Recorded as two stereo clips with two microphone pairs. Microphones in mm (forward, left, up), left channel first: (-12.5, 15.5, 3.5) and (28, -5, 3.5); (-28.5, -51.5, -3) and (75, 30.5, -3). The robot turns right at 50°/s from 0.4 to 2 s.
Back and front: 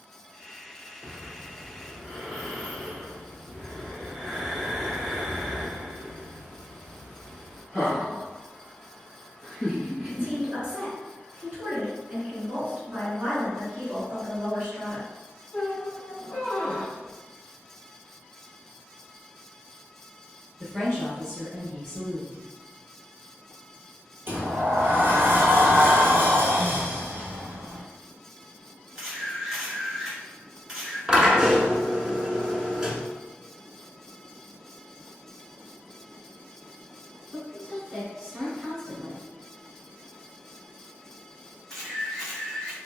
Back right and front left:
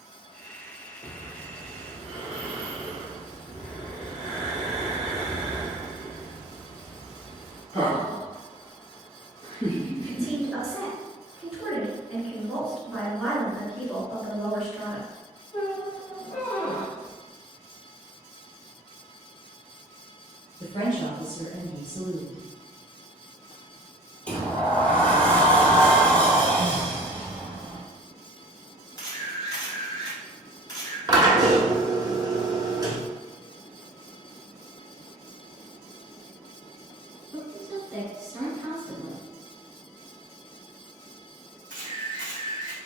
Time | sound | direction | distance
1.0 | breathing | 165° right | 1.5 m
7.7 | laughter | 135° right | 2.0 m
10.1 | a woman speaking | 50° right | 1.6 m
15.5 | a squeak | 165° right | 1.4 m
20.6 | a woman speaking | 120° right | 1.8 m
24.3 | a sliding door | 60° right | 1.0 m
29.0 | a camera shutter | 100° right | 1.3 m
31.1 | a drill | 30° left | 0.8 m
37.3 | a woman speaking | 30° left | 1.7 m
41.7 | a camera shutter | 125° right | 1.5 m